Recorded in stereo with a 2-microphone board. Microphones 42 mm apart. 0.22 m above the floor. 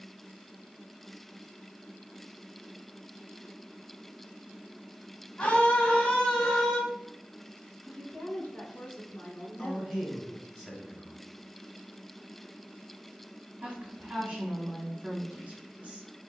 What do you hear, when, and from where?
5.4 s a scream: 35° left (ahead or behind), 1.2 m; by 6.8 s 15° left (ahead or behind), 1.3 m
7.8 s a woman speaking: 40° left (ahead or behind), 1.8 m
9.6 s a man speaking: centre (ahead or behind), 1.1 m
13.6 s a woman speaking: 35° right (ahead or behind), 1.3 m